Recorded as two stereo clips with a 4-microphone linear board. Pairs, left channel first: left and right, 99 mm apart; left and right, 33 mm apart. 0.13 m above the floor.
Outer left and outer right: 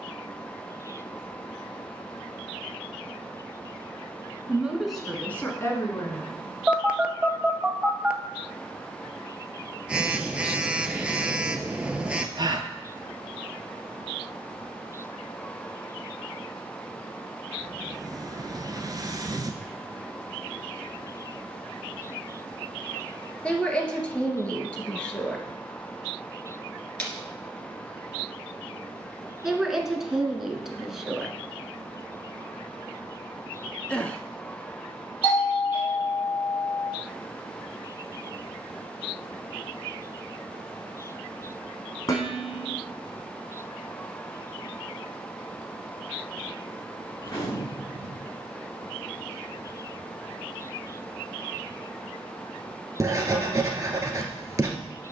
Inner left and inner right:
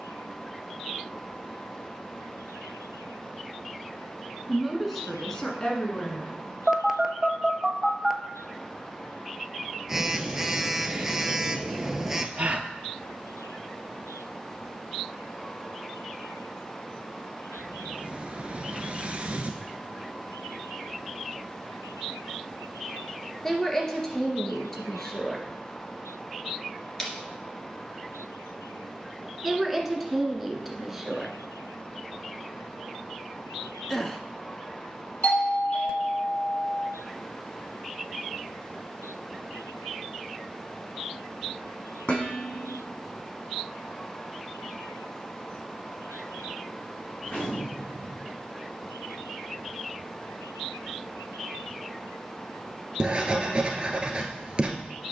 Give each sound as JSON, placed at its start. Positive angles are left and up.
{"t": 4.5, "sound": "a woman speaking", "side_deg": -15, "distance_m": 1.6}
{"t": 6.7, "sound": "a phone buzzing", "side_deg": -10, "distance_m": 0.8}
{"t": 12.4, "sound": "a gasp", "side_deg": -45, "distance_m": 0.9}
{"t": 17.6, "sound": "an explosion", "side_deg": -40, "distance_m": 1.0}
{"t": 23.4, "sound": "a woman speaking", "side_deg": 10, "distance_m": 1.9}
{"t": 27.0, "sound": "a splash", "side_deg": 10, "distance_m": 2.5}
{"t": 29.4, "sound": "a woman speaking", "side_deg": -5, "distance_m": 1.6}
{"t": 33.9, "sound": "a gasp", "side_deg": 15, "distance_m": 0.8}
{"t": 35.2, "sound": "a doorbell", "side_deg": 50, "distance_m": 5.0}
{"t": 42.1, "sound": "dishes clattering", "side_deg": 40, "distance_m": 4.0}
{"t": 47.2, "sound": "a gunshot", "side_deg": 40, "distance_m": 4.0}
{"t": 53.0, "sound": "writing", "side_deg": -30, "distance_m": 1.6}